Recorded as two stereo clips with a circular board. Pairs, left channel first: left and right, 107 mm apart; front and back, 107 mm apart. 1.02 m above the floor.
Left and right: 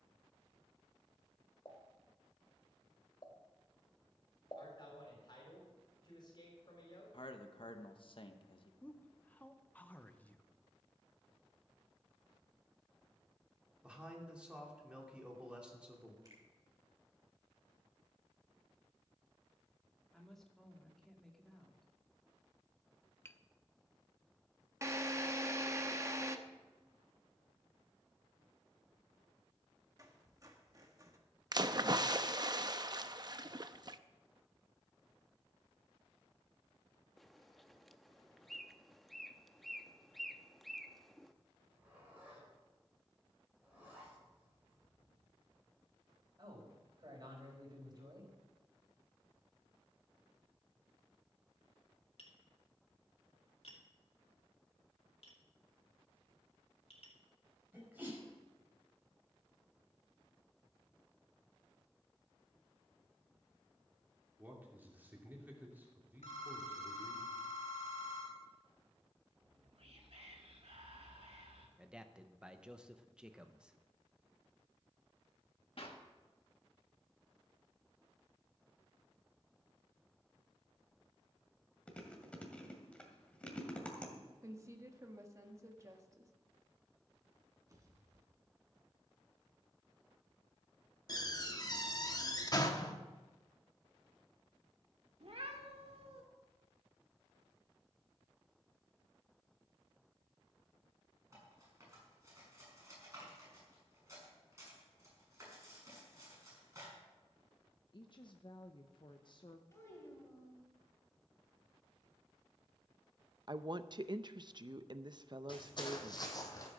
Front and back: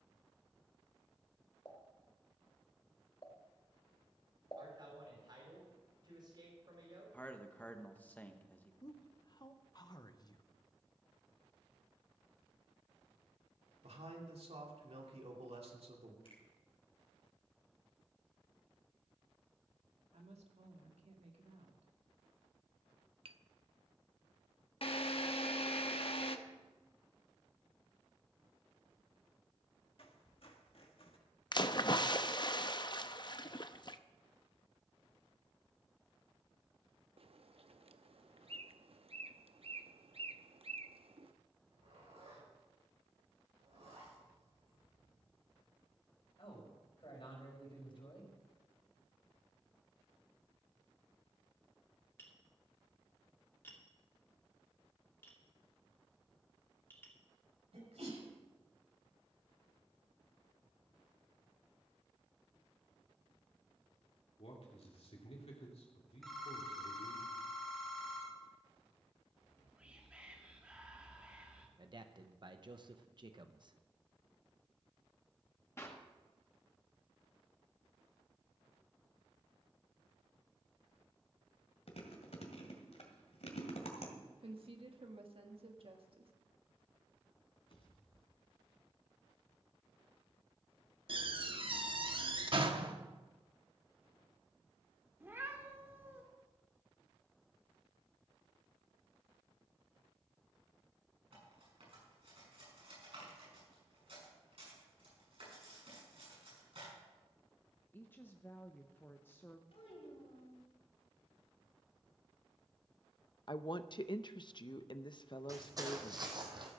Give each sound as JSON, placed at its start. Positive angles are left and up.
{"t": 1.6, "sound": "a pop", "azimuth_deg": 45, "distance_m": 1.7}
{"t": 4.5, "sound": "a man speaking", "azimuth_deg": 135, "distance_m": 4.0}
{"t": 7.1, "sound": "a man speaking", "azimuth_deg": 70, "distance_m": 1.2}
{"t": 8.8, "sound": "a man speaking", "azimuth_deg": 20, "distance_m": 0.8}
{"t": 13.8, "sound": "a man speaking", "azimuth_deg": -170, "distance_m": 2.5}
{"t": 16.2, "sound": "a finger snap", "azimuth_deg": -35, "distance_m": 4.5}
{"t": 20.1, "sound": "a woman speaking", "azimuth_deg": 175, "distance_m": 2.0}
{"t": 23.2, "sound": "tapping", "azimuth_deg": 155, "distance_m": 0.6}
{"t": 24.8, "sound": "a drill", "azimuth_deg": -30, "distance_m": 0.8}
{"t": 30.0, "sound": "a squeak", "azimuth_deg": -35, "distance_m": 1.3}
{"t": 31.5, "sound": "a splash", "azimuth_deg": -45, "distance_m": 0.5}
{"t": 37.2, "sound": "a bird", "azimuth_deg": 180, "distance_m": 0.6}
{"t": 41.6, "sound": "a zipper", "azimuth_deg": -165, "distance_m": 6.0}
{"t": 46.4, "sound": "a man speaking", "azimuth_deg": -45, "distance_m": 4.5}
{"t": 52.2, "sound": "tapping", "azimuth_deg": 65, "distance_m": 2.5}
{"t": 57.7, "sound": "a sneeze", "azimuth_deg": -160, "distance_m": 6.5}
{"t": 64.4, "sound": "a man speaking", "azimuth_deg": -15, "distance_m": 2.5}
{"t": 66.2, "sound": "a phone ringing", "azimuth_deg": 85, "distance_m": 2.5}
{"t": 69.3, "sound": "whispering", "azimuth_deg": -105, "distance_m": 2.5}
{"t": 71.8, "sound": "a man speaking", "azimuth_deg": -170, "distance_m": 0.8}
{"t": 75.8, "sound": "a clap", "azimuth_deg": 65, "distance_m": 1.7}
{"t": 81.9, "sound": "chewing", "azimuth_deg": 10, "distance_m": 2.0}
{"t": 84.4, "sound": "a woman speaking", "azimuth_deg": -150, "distance_m": 1.5}
{"t": 87.7, "sound": "a pop", "azimuth_deg": -30, "distance_m": 2.5}
{"t": 91.1, "sound": "a door slam", "azimuth_deg": 140, "distance_m": 1.0}
{"t": 95.2, "sound": "a cat meowing", "azimuth_deg": -115, "distance_m": 1.6}
{"t": 101.3, "sound": "cutlery clinking", "azimuth_deg": -150, "distance_m": 6.5}
{"t": 107.9, "sound": "a woman speaking", "azimuth_deg": 65, "distance_m": 0.7}
{"t": 109.7, "sound": "a child speaking", "azimuth_deg": 30, "distance_m": 3.5}
{"t": 113.5, "sound": "a woman speaking", "azimuth_deg": -45, "distance_m": 0.6}
{"t": 115.5, "sound": "footsteps", "azimuth_deg": 125, "distance_m": 2.5}